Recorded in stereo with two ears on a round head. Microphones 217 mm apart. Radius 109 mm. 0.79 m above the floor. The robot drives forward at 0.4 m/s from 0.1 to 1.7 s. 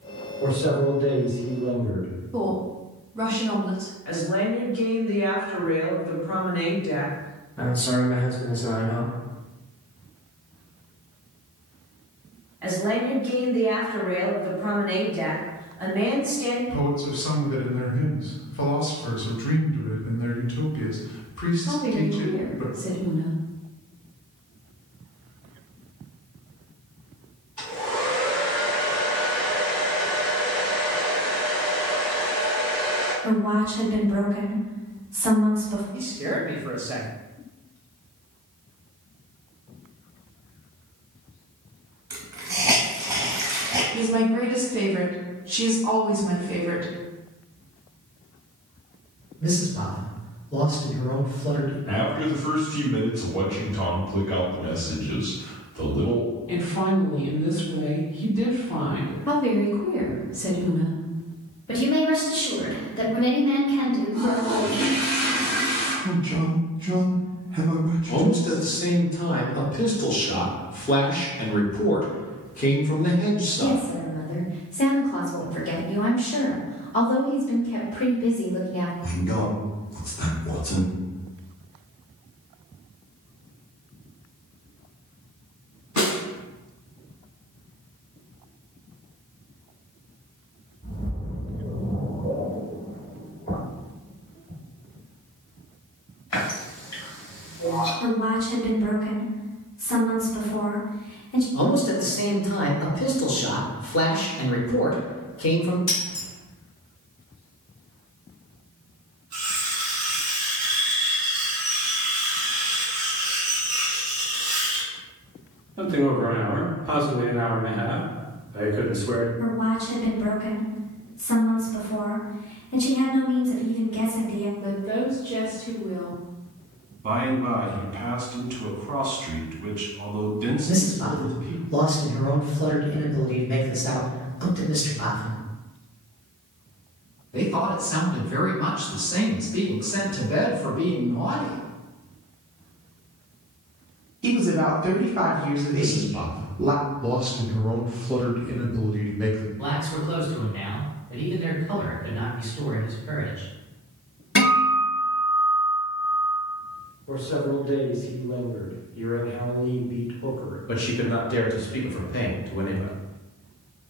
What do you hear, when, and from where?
0.4 s a man speaking: 35° left (ahead or behind), 1.5 m; by 2.1 s 30° left (ahead or behind), 1.8 m
2.3 s a woman speaking: 15° right (ahead or behind), 0.6 m
4.0 s a woman speaking: 55° left (ahead or behind), 1.1 m
7.6 s a man speaking: 5° left (ahead or behind), 0.5 m
12.6 s a woman speaking: 10° right (ahead or behind), 0.9 m
16.7 s a man speaking: 50° left (ahead or behind), 0.7 m
21.7 s a woman speaking: 5° right (ahead or behind), 0.8 m
27.6 s a hair dryer: 5° left (ahead or behind), 1.8 m
33.2 s a woman speaking: 10° right (ahead or behind), 0.7 m
35.9 s a man speaking: 10° right (ahead or behind), 0.5 m
42.1 s a hiss: 15° right (ahead or behind), 0.6 m
43.9 s a woman speaking: 10° right (ahead or behind), 1.1 m
49.4 s a man speaking: 25° left (ahead or behind), 1.6 m
51.9 s a man speaking: 15° left (ahead or behind), 1.5 m
56.5 s a woman speaking: 25° left (ahead or behind), 1.0 m
59.3 s a woman speaking: 10° left (ahead or behind), 0.6 m
61.7 s a woman speaking: 20° left (ahead or behind), 0.9 m
64.1 s a toilet flushing: 40° left (ahead or behind), 1.7 m
66.0 s a man speaking: 20° right (ahead or behind), 0.9 m
68.1 s a man speaking: 35° left (ahead or behind), 0.7 m
73.6 s a woman speaking: 30° left (ahead or behind), 1.4 m
79.0 s a man speaking: 40° left (ahead or behind), 0.9 m
86.0 s a snare drum: 65° left (ahead or behind), 0.9 m
90.8 s a splash: 30° left (ahead or behind), 1.7 m
96.3 s a running tap: 70° left (ahead or behind), 1.4 m
98.0 s a woman speaking: 40° left (ahead or behind), 1.3 m
101.5 s a man speaking: 60° left (ahead or behind), 0.7 m
105.9 s breaking glass: 75° left (ahead or behind), 1.4 m
109.3 s cutlery clinking: 35° right (ahead or behind), 0.8 m
115.8 s a man speaking: 15° right (ahead or behind), 1.0 m
119.4 s a woman speaking: 30° left (ahead or behind), 1.2 m
124.6 s a woman speaking: 10° left (ahead or behind), 0.6 m
127.0 s a man speaking: 35° right (ahead or behind), 0.5 m
130.7 s a man speaking: 50° left (ahead or behind), 1.3 m
137.3 s a woman speaking: 20° left (ahead or behind), 1.9 m
144.2 s a woman speaking: 20° right (ahead or behind), 0.9 m
145.7 s a man speaking: 5° right (ahead or behind), 0.5 m
149.6 s a man speaking: 10° left (ahead or behind), 1.5 m
154.3 s a guitar: 45° left (ahead or behind), 1.4 m
157.1 s a man speaking: 55° left (ahead or behind), 1.0 m
160.7 s a man speaking: 40° left (ahead or behind), 0.6 m